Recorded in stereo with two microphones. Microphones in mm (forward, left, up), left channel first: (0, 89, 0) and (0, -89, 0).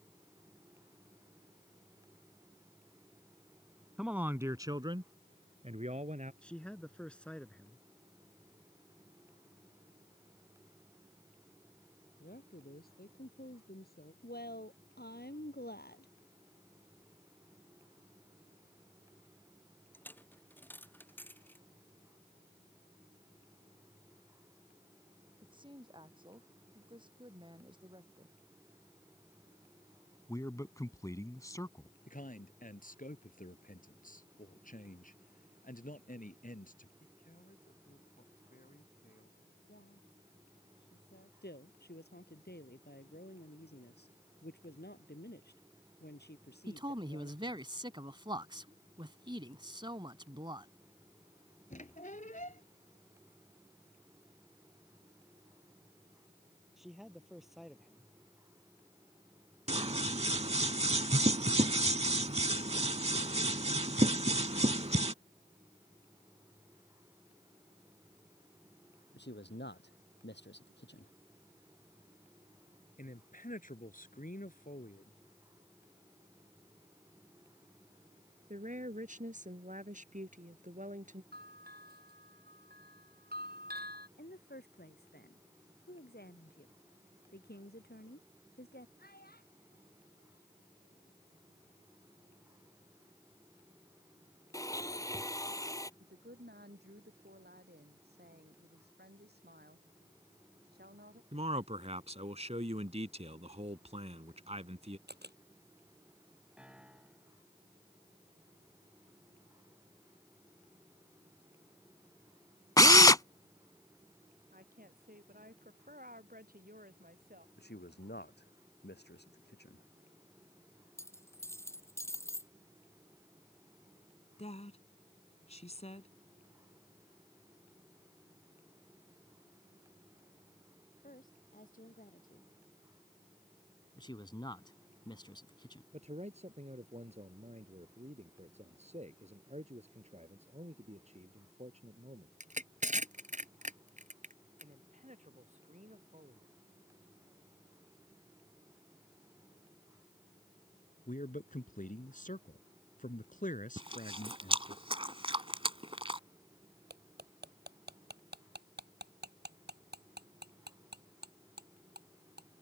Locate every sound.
4.0 s a man speaking: 5° right (ahead or behind); by 6.3 s 45° right (ahead or behind)
6.4 s a man speaking: 5° left (ahead or behind)
12.2 s a woman speaking: 60° left (ahead or behind)
14.2 s a woman speaking: 65° left (ahead or behind)
19.9 s a dropped coin: 10° left (ahead or behind)
25.4 s a woman speaking: 25° right (ahead or behind)
30.3 s a man speaking: 20° left (ahead or behind)
32.1 s a man speaking: 50° left (ahead or behind)
37.0 s a man speaking: 50° left (ahead or behind)
39.7 s a woman speaking: 75° left (ahead or behind)
41.4 s a woman speaking: 70° left (ahead or behind)
46.7 s a man speaking: 25° right (ahead or behind)
51.7 s a squeak: 45° left (ahead or behind)
56.8 s a man speaking: centre (ahead or behind)
59.7 s scissors: 35° right (ahead or behind)
69.1 s a man speaking: 80° left
73.0 s a man speaking: 50° left (ahead or behind)
78.5 s a woman speaking: 45° right (ahead or behind)
81.3 s a bell: 65° right (ahead or behind)
84.2 s a woman speaking: 65° left (ahead or behind)
89.0 s a child speaking: 60° left (ahead or behind)
94.5 s a blender: 20° left (ahead or behind)
96.0 s a woman speaking: 65° right (ahead or behind)
101.3 s a man speaking: 35° right (ahead or behind)
105.1 s a camera shutter: 70° right (ahead or behind)
106.6 s a piano: 5° right (ahead or behind)
112.8 s a drill: 20° left (ahead or behind)
114.5 s a woman speaking: 55° right (ahead or behind)
117.6 s a man speaking: 70° left (ahead or behind)
121.0 s a dropped coin: 15° left (ahead or behind)
124.4 s a woman speaking: 40° left (ahead or behind)
131.0 s a woman speaking: 50° left (ahead or behind)
134.0 s a man speaking: 25° left (ahead or behind)
135.9 s a man speaking: 40° right (ahead or behind)
142.4 s crushing: 45° right (ahead or behind)
144.6 s a man speaking: 40° right (ahead or behind)
151.1 s a man speaking: 50° left (ahead or behind)
153.8 s chewing: 30° right (ahead or behind)
156.9 s cutlery clinking: 70° right (ahead or behind)